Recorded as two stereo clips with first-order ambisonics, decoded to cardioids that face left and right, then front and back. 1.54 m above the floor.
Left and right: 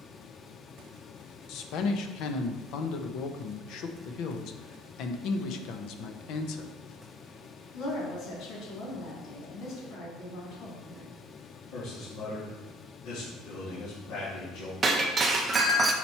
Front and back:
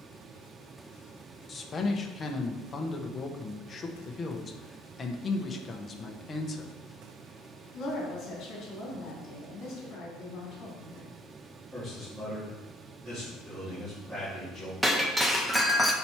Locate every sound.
1.5 s a man speaking: 65° left, 0.7 m
7.7 s a woman speaking: 50° left, 3.5 m
11.7 s a man speaking: 100° left, 2 m
14.8 s breaking glass: 110° right, 0.7 m